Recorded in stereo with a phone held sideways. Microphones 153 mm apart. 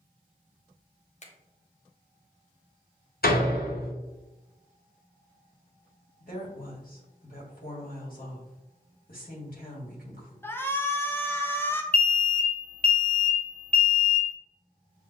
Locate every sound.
1.2 s a finger snap: 50° left (ahead or behind), 1.0 m
3.2 s a door slam: 80° left, 0.9 m
6.2 s a woman speaking: 65° left (ahead or behind), 2 m
10.4 s a shout: 15° left (ahead or behind), 0.7 m
11.9 s an alarm: 10° left (ahead or behind), 0.5 m